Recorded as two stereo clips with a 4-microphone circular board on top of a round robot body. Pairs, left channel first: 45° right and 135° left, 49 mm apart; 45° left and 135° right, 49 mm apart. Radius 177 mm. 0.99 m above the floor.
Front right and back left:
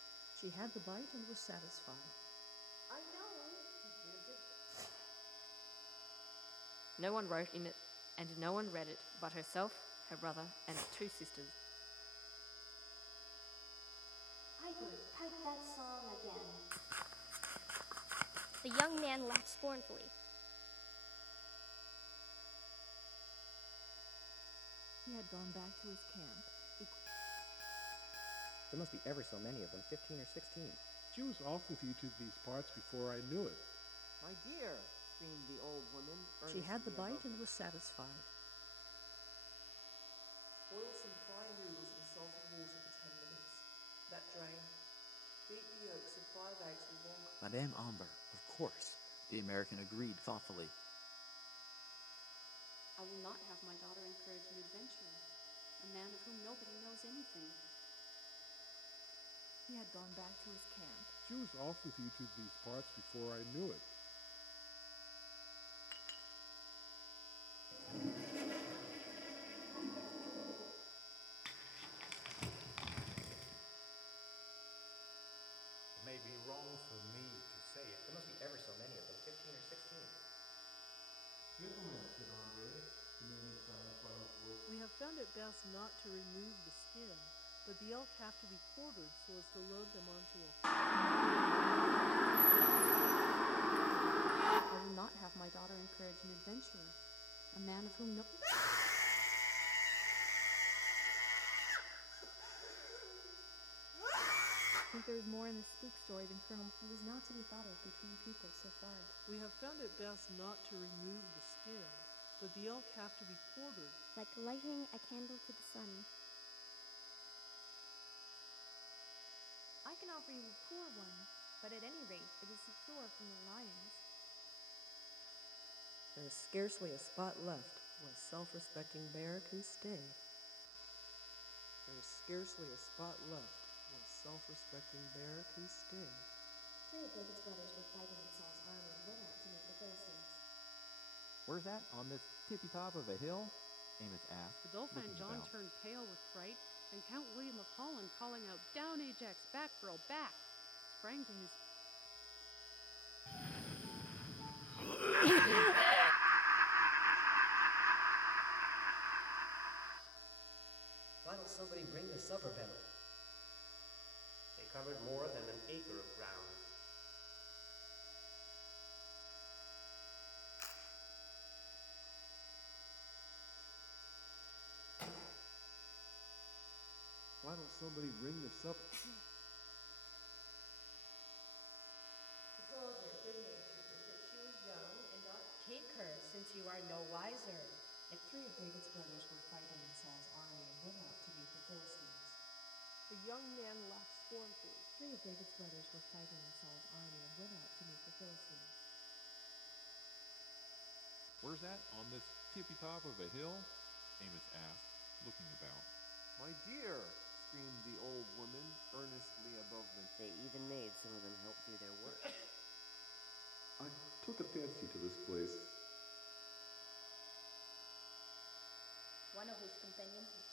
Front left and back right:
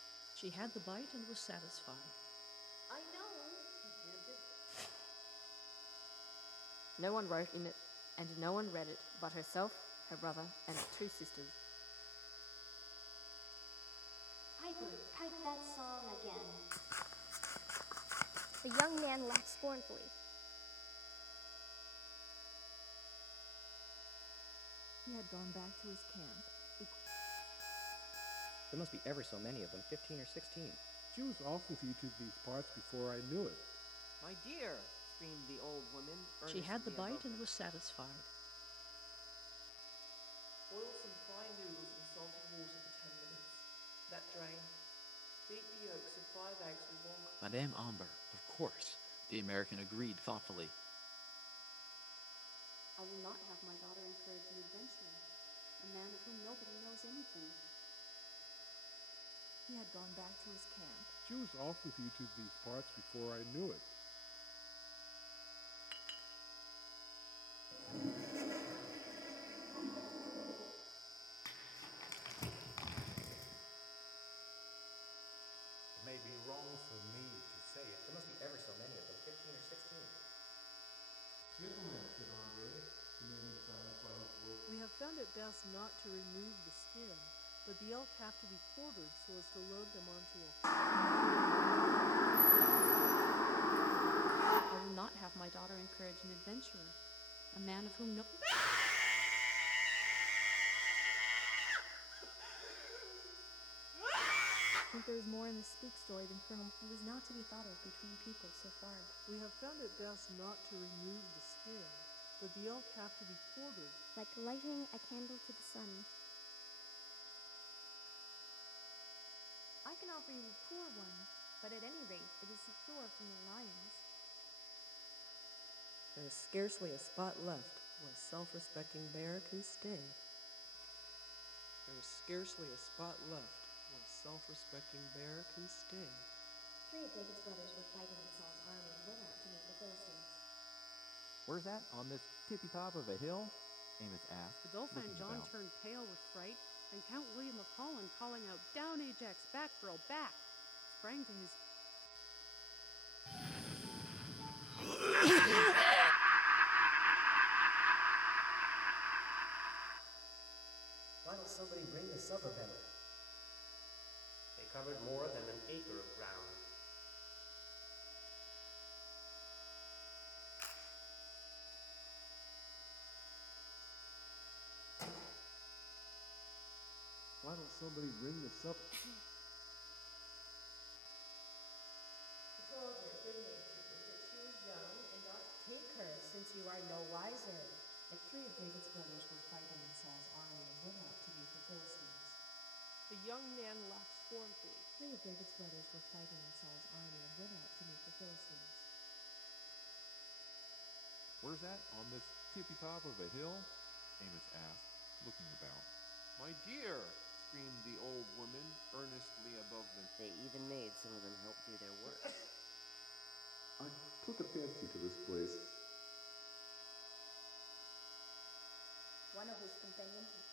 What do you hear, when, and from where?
0.4 s a woman speaking: 130° left, 1.7 m
2.9 s a woman speaking: 120° left, 4 m
4.7 s a whoosh: 130° left, 2.5 m
7.0 s a woman speaking: 50° left, 0.6 m
10.7 s a whoosh: 90° left, 2 m
14.6 s a woman speaking: 145° left, 8.5 m
16.7 s scissors: 85° left, 0.6 m
18.6 s a woman speaking: 140° right, 0.6 m
25.1 s a woman speaking: 80° left, 0.6 m
27.1 s an alarm clock: 65° left, 7 m
28.7 s a man speaking: 50° right, 0.7 m
31.1 s a man speaking: 120° right, 1.0 m
34.2 s a man speaking: 130° left, 1.2 m
36.5 s a woman speaking: 155° left, 0.7 m
40.7 s a woman speaking: 110° left, 4.5 m
47.4 s a man speaking: 60° right, 0.7 m
53.0 s a woman speaking: 125° right, 2.5 m
59.7 s a woman speaking: 100° right, 2 m
61.2 s a man speaking: 10° right, 0.5 m
65.9 s a clink: 80° right, 2.5 m
67.7 s a toilet flushing: 170° right, 7.5 m
71.5 s crumpling: 60° left, 5.5 m
76.0 s a man speaking: 170° right, 5 m
78.1 s a man speaking: 20° left, 5.5 m
81.6 s a man speaking: 20° left, 8.5 m
84.7 s a woman speaking: 5° left, 0.9 m
90.6 s a siren: 30° left, 3.5 m; by 94.6 s 60° left, 5 m
94.7 s a woman speaking: 35° right, 1.5 m
98.3 s a scream: 30° right, 4.5 m
104.9 s a woman speaking: 70° left, 0.5 m
106.8 s a woman speaking: 145° left, 2 m
109.3 s a woman speaking: 120° right, 1.7 m
114.2 s a woman speaking: 10° left, 0.5 m
119.8 s a woman speaking: 85° left, 1.4 m
126.2 s a woman speaking: straight behind, 1.0 m
131.9 s a woman speaking: 40° right, 1.3 m
136.9 s a woman speaking: 30° right, 4 m
141.5 s a man speaking: 5° left, 0.5 m
144.6 s a woman speaking: 80° left, 0.6 m
153.3 s a cough: 55° right, 0.5 m
155.1 s laughter: 170° left, 3 m
161.2 s a man speaking: 145° right, 6.5 m
164.6 s a man speaking: 85° left, 5 m
170.6 s a camera shutter: 5° right, 2 m
175.0 s a microwave: 20° left, 6 m
177.4 s a man speaking: 50° left, 1.4 m
178.9 s a cough: 80° right, 2 m
182.6 s a woman speaking: 80° left, 8 m
185.6 s a woman speaking: 150° right, 5.5 m
188.3 s a woman speaking: straight behind, 6.5 m
193.1 s a woman speaking: 50° right, 0.8 m
194.9 s a woman speaking: 105° right, 1.6 m
201.4 s a man speaking: 50° left, 1.0 m
206.4 s a man speaking: 150° left, 1.5 m
210.2 s a man speaking: 85° right, 0.9 m
212.1 s a sneeze: 70° left, 2.5 m
213.8 s a man speaking: 40° left, 3.5 m
219.3 s a woman speaking: 30° left, 3 m